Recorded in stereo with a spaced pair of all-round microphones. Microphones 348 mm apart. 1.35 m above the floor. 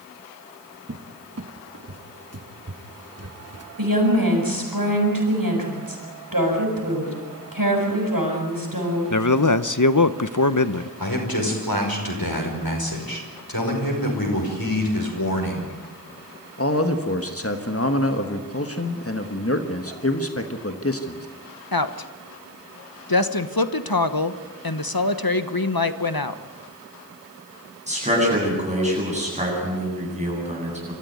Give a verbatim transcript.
The young man sprang to the entrance, darted through it, carefully drawing the stone. Nevertheless, he awoke before midnight. I have just flashed to Dad a message, telling him that we will heed his warning. All other forces have phenomena of repulsion and of inertness, irrespective of distance. Out. Destin flipped a toggle, and the solitary green light went out. The structure of the glacier was strikingly revealed under its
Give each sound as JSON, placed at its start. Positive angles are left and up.
{"t": 0.9, "sound": "a cupboard door", "side_deg": -45, "distance_m": 1.2}
{"t": 3.8, "sound": "a woman speaking", "side_deg": -75, "distance_m": 7.0}
{"t": 9.1, "sound": "a man speaking", "side_deg": 60, "distance_m": 0.9}
{"t": 11.0, "sound": "a man speaking", "side_deg": 80, "distance_m": 5.5}
{"t": 16.6, "sound": "a man speaking", "side_deg": 40, "distance_m": 1.4}
{"t": 21.7, "sound": "a woman speaking", "side_deg": 80, "distance_m": 1.1}
{"t": 27.9, "sound": "a man speaking", "side_deg": -20, "distance_m": 9.0}